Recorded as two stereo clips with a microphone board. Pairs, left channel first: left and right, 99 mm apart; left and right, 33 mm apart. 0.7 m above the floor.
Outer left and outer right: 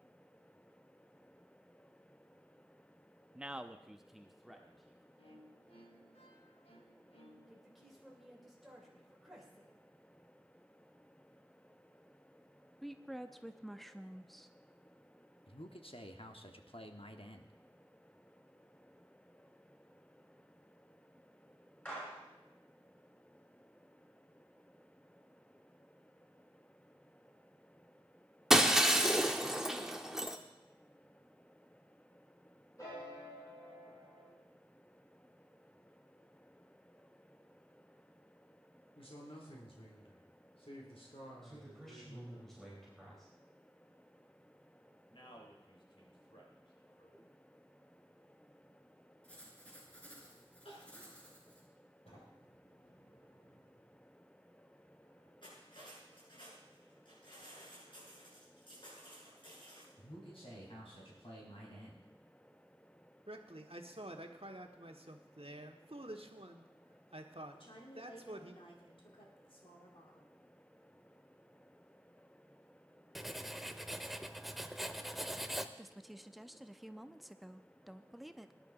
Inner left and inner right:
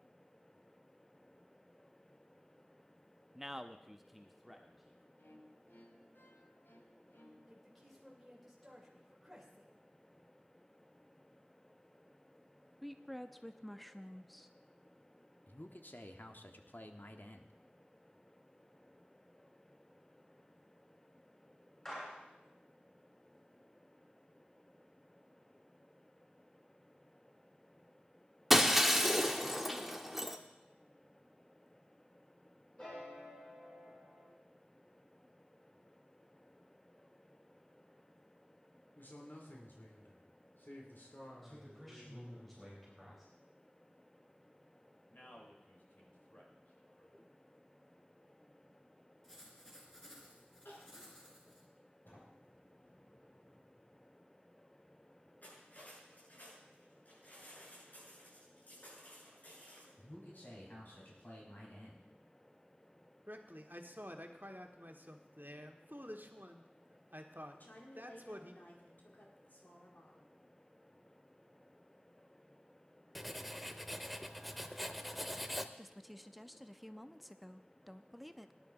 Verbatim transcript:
Now look whose king's threatened. Give the keys from me and discharge me, for Christ's sake. Sweetbreads with mushrooms. Who could say how such a play might end? We saw nothing between them, save the scar. So the Christian woman was laid to rest. Now look whose king's threatened. Who could say how such a play might end? Directly I saw it, I cried out to myself, there, foolish one. I thought, China that's what he... took up the smaller arm. Just what you suggested a few moments ago. Don't believe it.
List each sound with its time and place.
3.4 s a man speaking: 15° right (ahead or behind), 0.5 m; by 5.1 s centre (ahead or behind), 1.7 m
5.2 s a violin: 85° left, 1.8 m
7.5 s a woman speaking: centre (ahead or behind), 3 m
12.8 s a woman speaking: centre (ahead or behind), 0.7 m
15.5 s a man speaking: 65° left (ahead or behind), 1.1 m
21.9 s a gunshot: 15° left (ahead or behind), 7.5 m
28.5 s breaking glass: 5° right (ahead or behind), 1.0 m
32.8 s a piano: 30° left (ahead or behind), 9.5 m
39.0 s a man speaking: 65° left (ahead or behind), 2.5 m
41.4 s a man speaking: 5° left (ahead or behind), 4 m
45.1 s a man speaking: 55° left (ahead or behind), 3.5 m
49.2 s writing: 15° left (ahead or behind), 4 m
50.6 s crying: 85° left, 6.5 m
52.0 s a sliding door: 80° left, 9.5 m
55.4 s cutlery clinking: 55° left (ahead or behind), 6.5 m
60.0 s a man speaking: 65° left (ahead or behind), 4 m
63.3 s a man speaking: 70° right (ahead or behind), 1.4 m
67.5 s a woman speaking: 60° left (ahead or behind), 2 m
73.2 s writing: centre (ahead or behind), 0.7 m
75.8 s a woman speaking: centre (ahead or behind), 0.6 m